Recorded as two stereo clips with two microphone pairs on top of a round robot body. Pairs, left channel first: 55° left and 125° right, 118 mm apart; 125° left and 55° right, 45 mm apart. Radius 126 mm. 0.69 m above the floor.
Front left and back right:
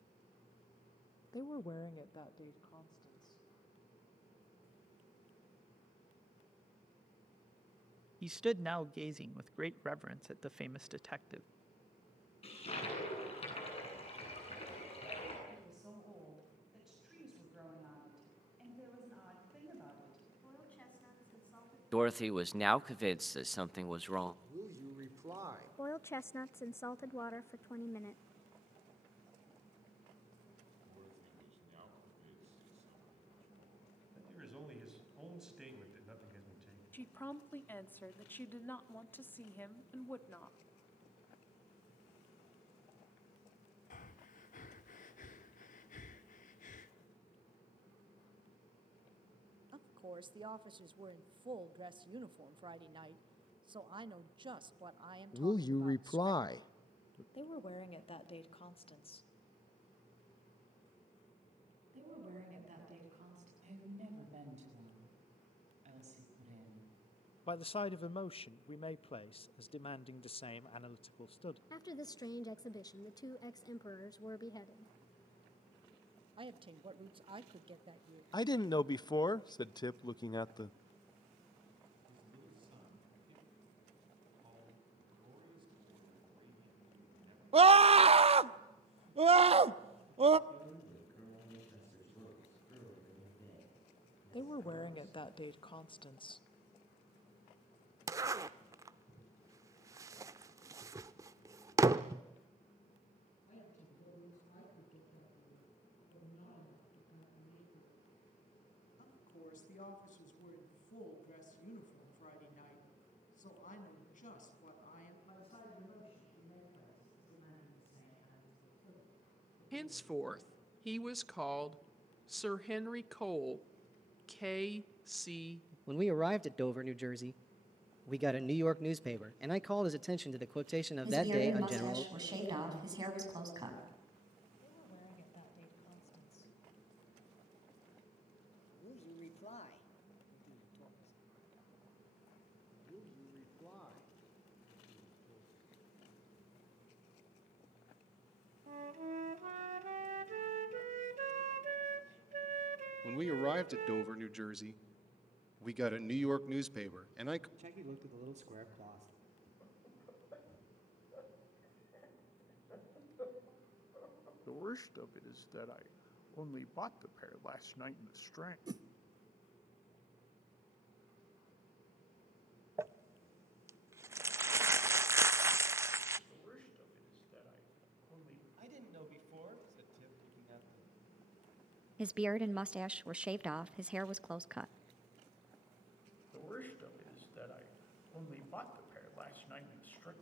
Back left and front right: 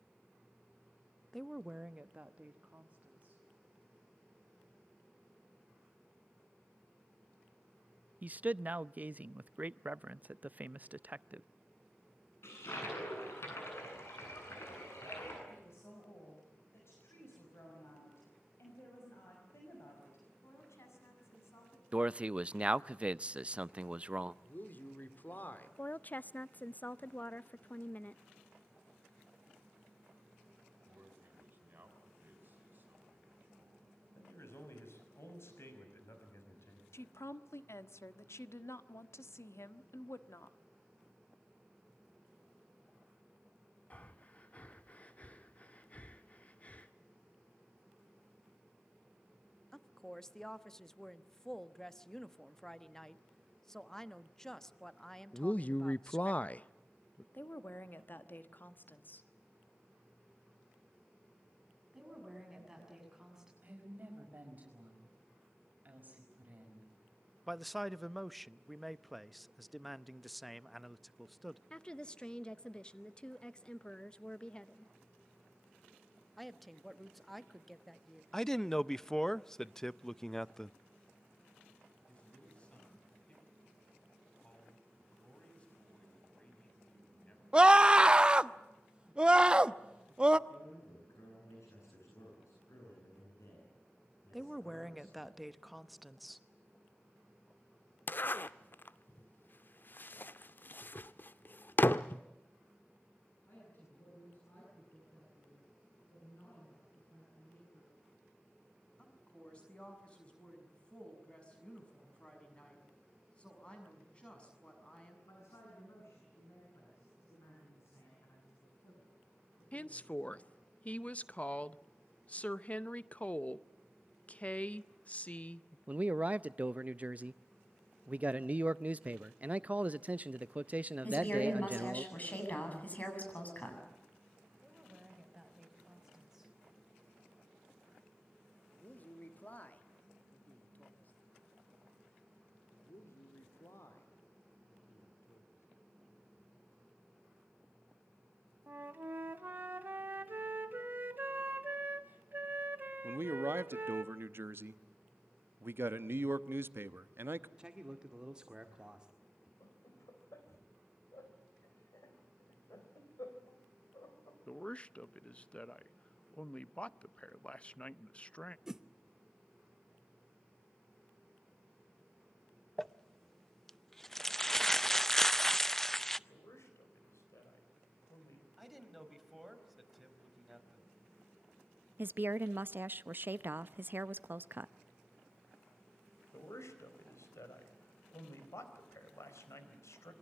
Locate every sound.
1.3 s a woman speaking: 45° left, 0.5 m; by 3.5 s straight ahead, 2.0 m
8.2 s a man speaking: 50° right, 0.5 m
12.4 s a toilet flushing: 95° left, 9 m
15.5 s a woman speaking: 150° left, 6.5 m
20.4 s a woman speaking: 135° left, 8 m
21.9 s a man speaking: 40° right, 0.7 m
24.4 s a man speaking: 175° left, 2.5 m
25.8 s a woman speaking: 115° left, 0.5 m
30.9 s a man speaking: 100° right, 6 m
34.1 s a man speaking: 150° left, 5.5 m
36.9 s a woman speaking: 130° left, 1.4 m
43.9 s breathing: 60° left, 0.7 m
49.7 s a woman speaking: 155° right, 1.4 m
55.3 s a man speaking: 90° left, 0.5 m
57.3 s a woman speaking: 85° left, 1.8 m
61.9 s a woman speaking: 135° right, 7 m
63.6 s a woman speaking: 105° right, 5.5 m
67.5 s a man speaking: 35° left, 0.7 m
71.7 s a woman speaking: 70° left, 1.1 m
76.4 s a woman speaking: 145° right, 1.4 m
78.3 s a man speaking: 50° left, 0.6 m
82.1 s a man speaking: 170° right, 6.5 m
87.5 s a scream: 120° right, 1.2 m
90.5 s a man speaking: 125° left, 10 m
94.3 s a woman speaking: 30° left, 1.3 m
98.1 s a zipper: 170° left, 0.6 m
103.5 s a woman speaking: 80° left, 9 m
109.0 s a woman speaking: 55° left, 6 m
115.3 s a man speaking: 100° left, 7.5 m
119.7 s a woman speaking: 155° left, 0.9 m
125.9 s a man speaking: 40° right, 0.6 m
131.0 s a woman speaking: straight behind, 8 m
134.6 s a woman speaking: 25° left, 4.5 m
138.8 s a man speaking: 75° left, 2.5 m
142.8 s a man speaking: 140° left, 3 m
148.7 s a flute: 100° right, 0.9 m
153.0 s a man speaking: 40° right, 1.0 m
157.6 s a man speaking: 125° right, 1.9 m
159.6 s laughter: 130° left, 3.5 m
164.5 s a man speaking: 85° left, 0.7 m
168.7 s a whoosh: 120° right, 1.2 m
172.8 s crumpling: 155° right, 0.8 m
176.3 s a man speaking: 140° left, 5 m
178.6 s a man speaking: 140° right, 4 m
182.0 s a woman speaking: 50° right, 0.7 m
186.3 s a man speaking: 130° left, 4 m